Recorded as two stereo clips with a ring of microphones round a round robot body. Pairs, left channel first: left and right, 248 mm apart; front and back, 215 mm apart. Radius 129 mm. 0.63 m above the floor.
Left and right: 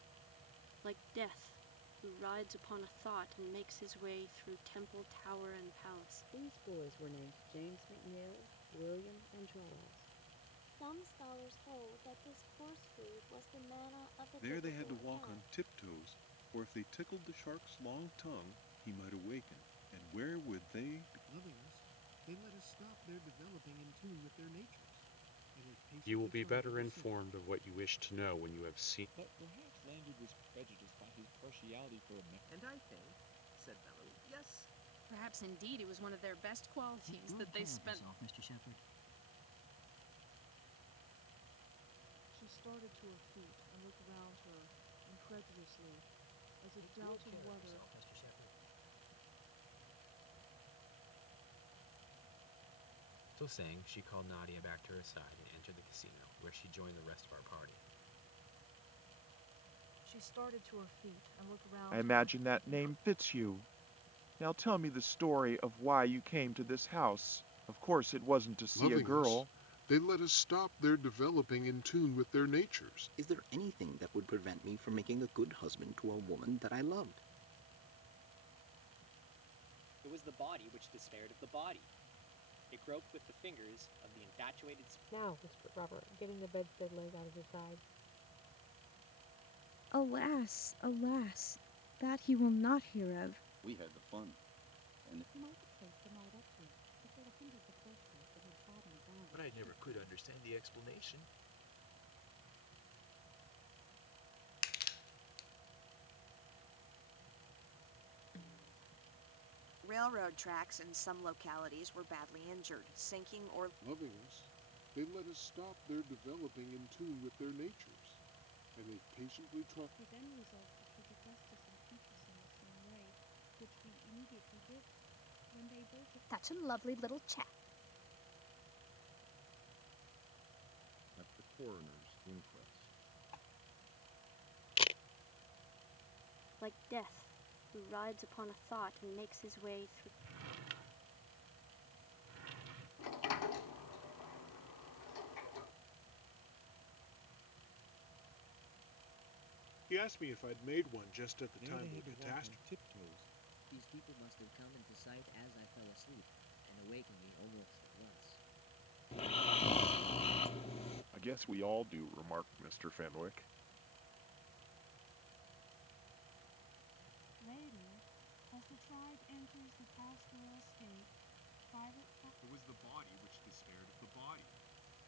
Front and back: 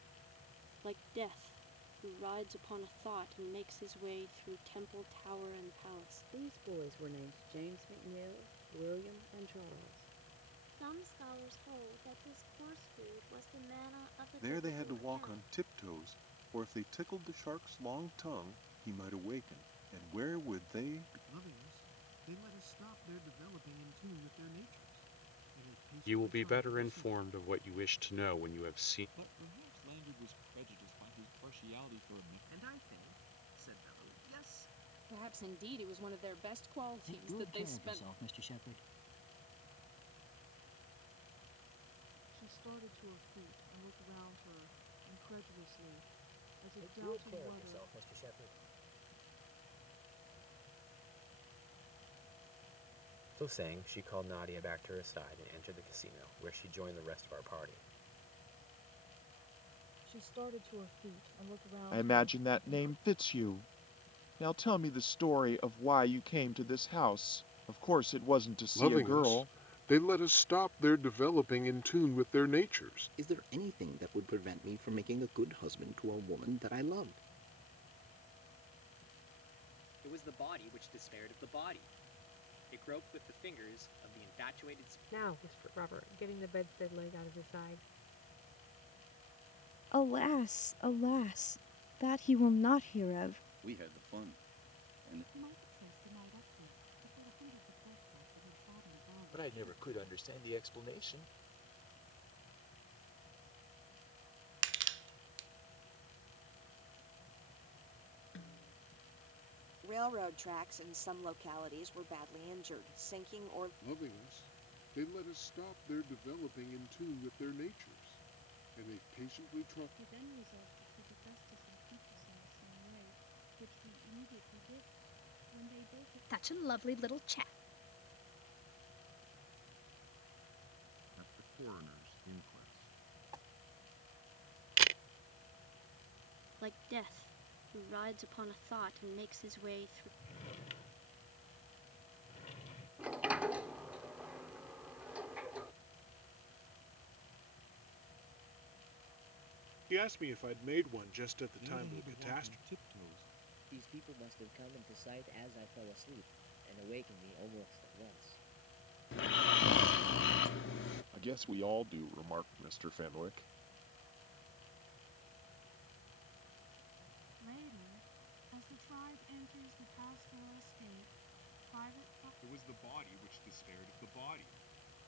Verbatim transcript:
like Death, who rides upon a thought and makes his way through temple, tower, and palace. These boys were named James McNeill, William, and Charles. Some scholars hold that this coarse food was the manna of the There they had to walk on tiptoes, or if they tickled the shark's long tongue, he might awaken. And where would they? Loving us, they let us stop their developing in tune with their natures. You will be better informed of what you wish to know when you have seen. But perhaps Landry was prejudiced by his partiality for men. And I think, said Bellew, yes. Perhaps indeed it was one of their best qualities Take that they spent. Take care of yourself, Mister Shepherd. She started to her feet and looked around her incredulously, as if doubting whether. Take good care of yourself, Mister Shepherd. So saying, she called Nadia back to her side and entered the casino, where she joined the rest of our party. She started to her feet and looked around. I imagine that name fits you. Now tell me the story of why you came to this house. Of course it wasn't to see Loving a girl. Us, they let us stop their developing in tune with their natures. Is there anything that would prevent me from making a good husband to a woman that I loved? It was the body which despaired of the body. It groped with the fingers of the infatuated... Now, whispered Robert, getting the bedstead leg out of his side. Alas, alas, that he will not hear of. We had the fun, and... The marketplace the night up here, before the hundreds of horsemen that had trodden the ground. But I never could understand the explanation. Railroad tracks in some localities were badly injured, sinking or... Loving us, they let us stop their developing in tune with their natures, and they've patiently tried... With end result to treat Augustus and Petrus in the same way, which we immediately did, when they both... Such a lovely little chap. At the coroner's inquest. Like Death, who rides upon a thought and makes his way through... He asked me if I'd made one just at the time of the catastrophe. Tiptoes. These people must have come into sight as I fell asleep, and awakened me almost at once. I guess we all do, remarked Mister Fenwick. Later, as the tribe enters the pastoral state, private... It was the body which despaired of the body.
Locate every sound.
0.8 s a woman speaking: 120° right
6.3 s a woman speaking: 140° left
10.8 s a woman speaking: 155° left
14.4 s a man speaking: 115° left
21.3 s a man speaking: 145° right
26.1 s a man speaking: 40° left
29.2 s a man speaking: 150° right
32.5 s a man speaking: 175° right
35.1 s a woman speaking: 115° right
37.1 s a man speaking: 60° left
42.3 s a woman speaking: 135° right
46.8 s a man speaking: 105° left
53.4 s a man speaking: 105° left
60.1 s a woman speaking: 110° right
61.9 s a man speaking: 20° right
68.8 s a man speaking: 80° left
73.2 s a man speaking: 130° right
80.0 s a man speaking: 30° right
85.1 s a woman speaking: 20° left
89.9 s a woman speaking: 45° left
93.6 s a man speaking: 155° right
95.3 s a woman speaking: 160° right
99.3 s a man speaking: 70° left
104.6 s crushing: 145° left
108.3 s a snare drum: 30° left
109.8 s a woman speaking: 115° right
113.8 s a man speaking: 30° right
120.0 s a woman speaking: 150° left
126.3 s a woman speaking: 15° left
131.2 s a man speaking: 160° right
133.3 s tapping: 105° left
134.8 s a camera shutter: 160° left
136.6 s a woman speaking: 170° left
140.2 s a drawer: 65° right
143.0 s a sliding door: 95° left
149.9 s a man speaking: 140° left
151.6 s a man speaking: 145° right
153.7 s a man speaking: 125° left
159.1 s snoring: 25° left
161.1 s a man speaking: 160° right
167.4 s a woman speaking: 155° left
172.4 s a man speaking: 50° left